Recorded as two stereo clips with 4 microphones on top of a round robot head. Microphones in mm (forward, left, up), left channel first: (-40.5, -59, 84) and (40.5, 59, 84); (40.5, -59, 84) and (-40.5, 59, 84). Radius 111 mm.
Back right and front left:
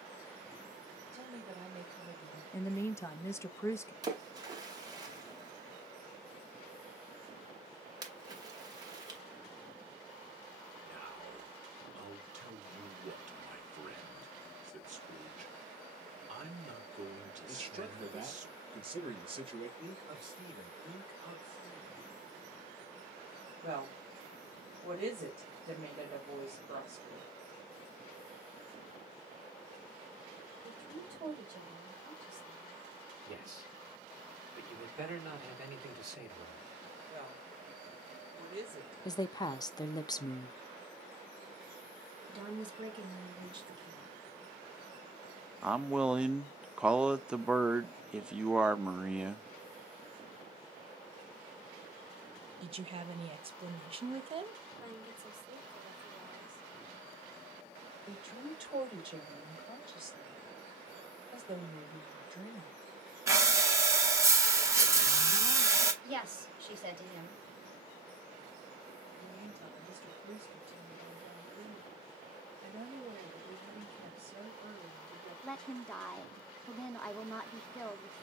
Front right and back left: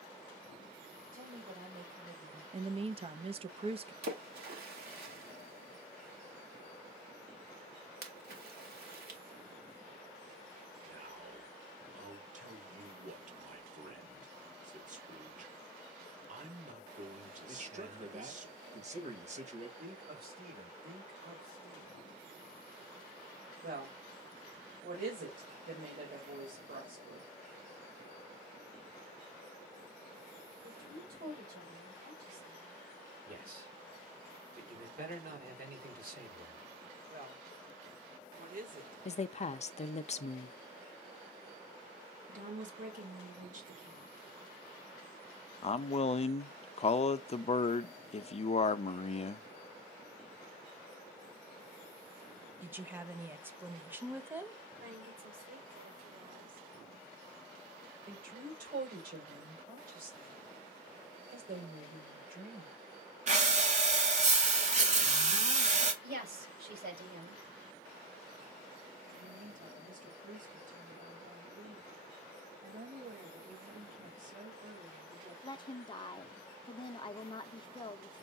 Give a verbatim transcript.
Tell me what I make for living. In the meantime, Mister Pruska. Considering the situation. Think of Stephen. Think of Stephen. Well, what is it? demanded a voice brusquely. You told each other, didn't you say? Yes. But you would better not have anything to say to her. Well, what is it? As they passed, their lips moved. Dawn was breaking when we reached the camp. I'm willing. Call it the bird if you are, Maria. Did you have any explanation with him? I didn't get some sleep for a few hours. They drew toward each other unconsciously, as though maybe they were dreaming. Yes, she said to him. In the meantime, Mister Pruska turned down the window, and unaware that we hadn't come so early. Let him die, for then I will not be filled with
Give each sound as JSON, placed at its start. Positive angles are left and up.
{"t": 1.1, "sound": "a woman speaking", "azimuth_deg": 95, "distance_m": 3.5}
{"t": 2.5, "sound": "a woman speaking", "azimuth_deg": 165, "distance_m": 0.6}
{"t": 4.0, "sound": "a splash", "azimuth_deg": 120, "distance_m": 1.4}
{"t": 10.8, "sound": "a man speaking", "azimuth_deg": 95, "distance_m": 3.5}
{"t": 17.5, "sound": "a man speaking", "azimuth_deg": 100, "distance_m": 1.7}
{"t": 19.8, "sound": "a man speaking", "azimuth_deg": 120, "distance_m": 3.5}
{"t": 23.6, "sound": "a woman speaking", "azimuth_deg": 100, "distance_m": 2.0}
{"t": 30.6, "sound": "a woman speaking", "azimuth_deg": 115, "distance_m": 3.5}
{"t": 33.3, "sound": "a man speaking", "azimuth_deg": 120, "distance_m": 3.0}
{"t": 37.1, "sound": "a woman speaking", "azimuth_deg": 110, "distance_m": 1.7}
{"t": 39.0, "sound": "a woman speaking", "azimuth_deg": -70, "distance_m": 0.6}
{"t": 42.3, "sound": "a woman speaking", "azimuth_deg": 110, "distance_m": 2.0}
{"t": 45.6, "sound": "a man speaking", "azimuth_deg": -25, "distance_m": 0.5}
{"t": 52.6, "sound": "a woman speaking", "azimuth_deg": 55, "distance_m": 0.9}
{"t": 54.8, "sound": "a woman speaking", "azimuth_deg": 115, "distance_m": 3.0}
{"t": 58.1, "sound": "a woman speaking", "azimuth_deg": 115, "distance_m": 3.5}
{"t": 63.3, "sound": "breathing", "azimuth_deg": 120, "distance_m": 1.3}
{"t": 66.0, "sound": "a woman speaking", "azimuth_deg": 110, "distance_m": 4.0}
{"t": 69.1, "sound": "a woman speaking", "azimuth_deg": 100, "distance_m": 2.5}
{"t": 75.4, "sound": "a woman speaking", "azimuth_deg": -45, "distance_m": 0.7}